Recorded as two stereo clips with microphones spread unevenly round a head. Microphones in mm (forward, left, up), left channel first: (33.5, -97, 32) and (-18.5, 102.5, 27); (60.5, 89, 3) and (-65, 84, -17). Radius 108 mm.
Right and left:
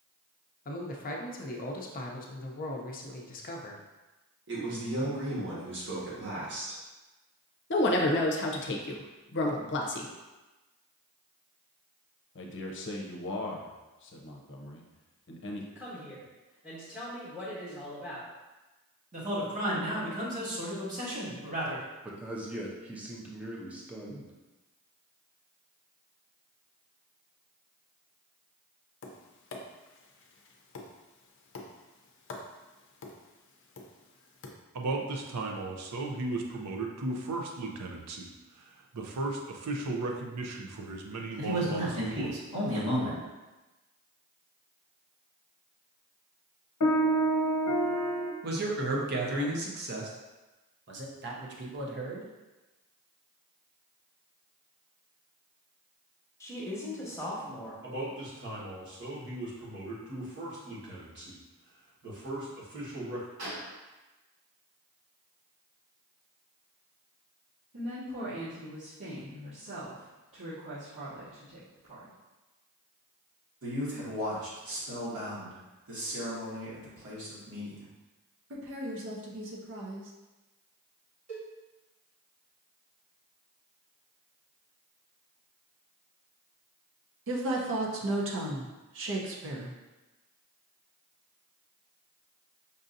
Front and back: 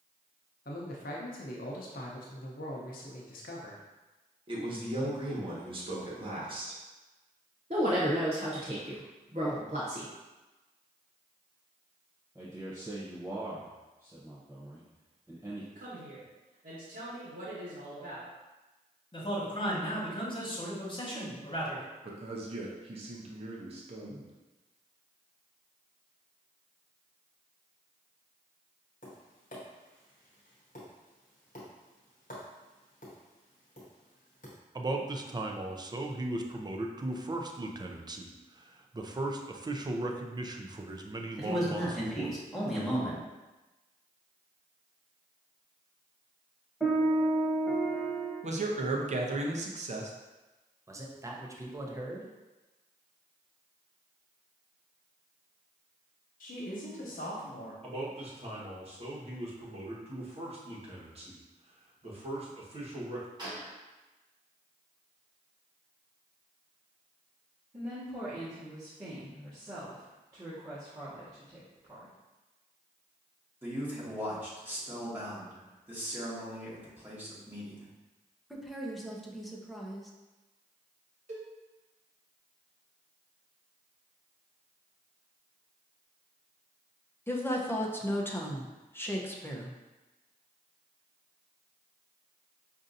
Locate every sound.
0.7 s a man speaking: 25° right, 0.5 m
4.5 s a man speaking: 140° left, 1.4 m
7.7 s a woman speaking: 115° right, 0.6 m
12.3 s a man speaking: 105° right, 0.7 m
15.8 s a woman speaking: 170° right, 1.1 m
19.1 s a man speaking: 55° left, 1.4 m
22.0 s a man speaking: 175° right, 0.6 m
29.0 s tapping: 50° right, 0.5 m
34.8 s a man speaking: 120° left, 0.6 m
41.4 s a man speaking: 95° left, 1.6 m
46.8 s a piano: 85° right, 0.6 m
48.4 s a man speaking: 150° left, 0.7 m
50.9 s a man speaking: 125° left, 0.8 m
56.4 s a woman speaking: straight ahead, 1.0 m
57.8 s a man speaking: 145° left, 1.4 m
63.4 s a gunshot: 125° left, 1.9 m
67.7 s a woman speaking: 125° left, 1.4 m
73.6 s a man speaking: 110° left, 1.8 m
78.5 s a woman speaking: 95° left, 0.8 m
81.3 s a cowbell: 160° left, 1.0 m
87.3 s a woman speaking: 80° left, 0.8 m